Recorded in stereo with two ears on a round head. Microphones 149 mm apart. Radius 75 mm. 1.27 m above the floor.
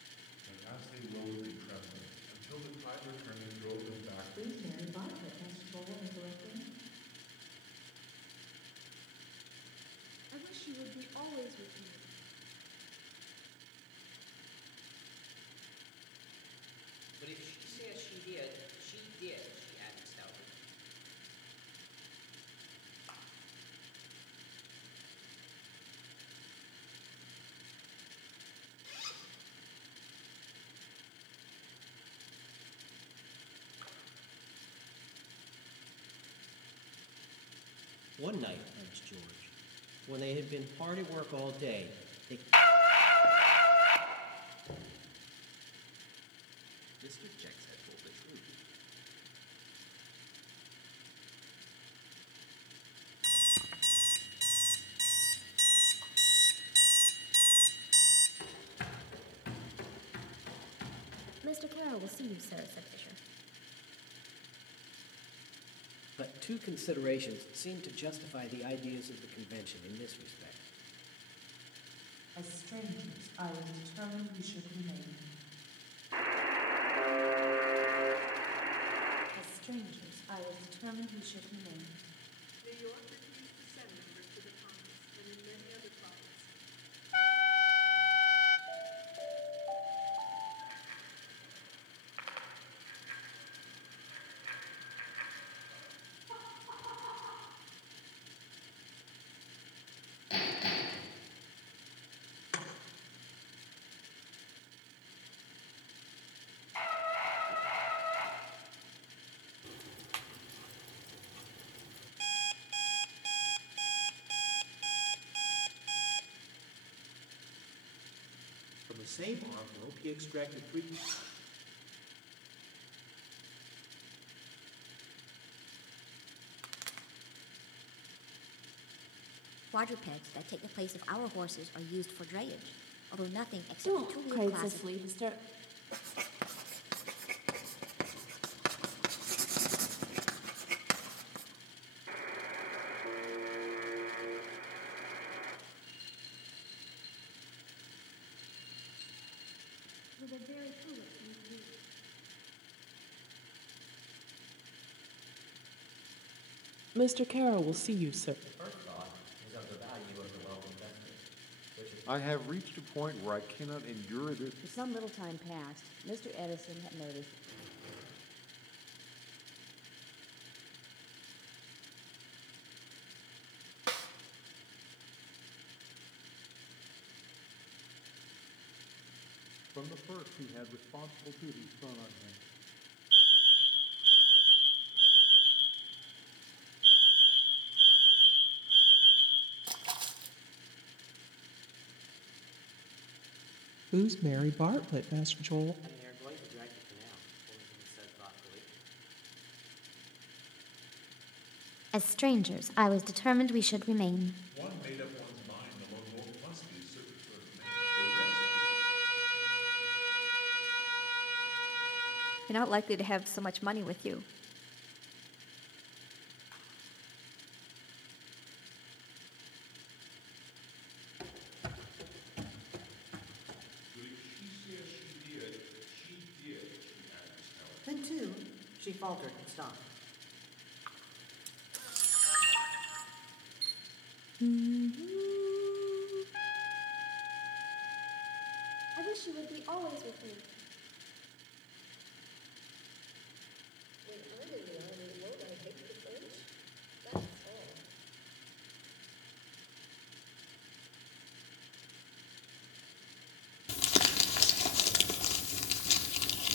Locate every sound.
0.5 s a man speaking: 45° left (ahead or behind), 7.5 m; by 4.3 s 80° left, 6 m
4.4 s a woman speaking: centre (ahead or behind), 4.5 m
10.3 s a woman speaking: 70° right (ahead or behind), 1.8 m
17.2 s a man speaking: 70° left (ahead or behind), 3.5 m
23.1 s crushing: 15° left (ahead or behind), 6.5 m
28.8 s a zipper: 85° left, 3.5 m
33.8 s a splash: 30° right (ahead or behind), 4 m
38.2 s a man speaking: 45° right (ahead or behind), 1.5 m
42.5 s a scream: 85° left, 2 m
44.7 s knocking: 55° left (ahead or behind), 3.5 m
47.0 s a man speaking: 75° right (ahead or behind), 2 m
53.2 s an alarm clock: 20° right (ahead or behind), 0.7 m
58.4 s running footsteps: 60° left (ahead or behind), 4.5 m
61.4 s a woman speaking: 70° right (ahead or behind), 1.2 m
66.2 s a man speaking: 55° left (ahead or behind), 1.4 m
72.3 s a woman speaking: 25° right (ahead or behind), 6 m
76.1 s a buzzer: 25° right (ahead or behind), 4 m
79.3 s a woman speaking: 35° right (ahead or behind), 3 m
82.6 s a woman speaking: 75° left (ahead or behind), 3.5 m
87.1 s a trumpet: 45° left (ahead or behind), 0.7 m
88.7 s an alarm: 20° right (ahead or behind), 4 m
90.6 s a bicycle bell: 35° right (ahead or behind), 4 m
96.3 s laughter: 30° right (ahead or behind), 5 m
100.3 s hammering: 35° left (ahead or behind), 9 m
102.5 s chopping: 75° left (ahead or behind), 3.5 m
106.8 s a scream: 15° left (ahead or behind), 10 m
109.6 s ticking: 40° right (ahead or behind), 1.1 m
112.2 s an alarm clock: 40° right (ahead or behind), 0.5 m
118.9 s a man speaking: 75° right (ahead or behind), 2.5 m
120.9 s a zipper: 35° right (ahead or behind), 4.5 m
126.6 s a pop: 75° right (ahead or behind), 1.0 m
129.7 s a woman speaking: 75° left (ahead or behind), 0.8 m
133.8 s a woman speaking: 30° right (ahead or behind), 1.7 m
135.9 s writing: 55° right (ahead or behind), 1.3 m
142.1 s a buzzer: 50° right (ahead or behind), 1.6 m
145.7 s a rattle: 45° left (ahead or behind), 7 m
150.2 s a woman speaking: 80° left, 2 m
156.9 s a woman speaking: 40° right (ahead or behind), 0.6 m
158.4 s a man speaking: 35° right (ahead or behind), 5.5 m
162.1 s a man speaking: 10° left (ahead or behind), 1.0 m
164.6 s a woman speaking: 5° left (ahead or behind), 0.8 m
167.4 s a rattle: 30° right (ahead or behind), 5 m
173.9 s a snare drum: 70° right (ahead or behind), 1.2 m
179.8 s a man speaking: 20° left (ahead or behind), 1.2 m
183.1 s a fire alarm: 75° right (ahead or behind), 3 m
189.7 s a splash: 30° right (ahead or behind), 0.7 m
193.9 s a woman speaking: 35° right (ahead or behind), 0.6 m
195.8 s a man speaking: 10° right (ahead or behind), 3 m
201.9 s a woman speaking: 5° left (ahead or behind), 0.5 m
204.5 s a man speaking: 60° left (ahead or behind), 6 m
207.6 s a violin: 15° right (ahead or behind), 1.3 m
212.5 s a woman speaking: 10° left (ahead or behind), 0.5 m
216.5 s crushing: 10° left (ahead or behind), 9 m
221.2 s running footsteps: 10° right (ahead or behind), 1.5 m; by 223.6 s 65° right (ahead or behind), 3.5 m
223.9 s a man speaking: 35° left (ahead or behind), 9.5 m
227.9 s a man speaking: 10° right (ahead or behind), 3 m
230.9 s a camera shutter: 85° right, 1.6 m
234.4 s singing: 40° left (ahead or behind), 0.8 m
236.3 s a trumpet: 65° left (ahead or behind), 0.5 m
239.0 s a woman speaking: 25° right (ahead or behind), 2 m
244.1 s a woman speaking: 50° right (ahead or behind), 3.5 m
247.1 s knocking: 20° left (ahead or behind), 0.5 m
253.7 s crumpling: 40° left (ahead or behind), 1.4 m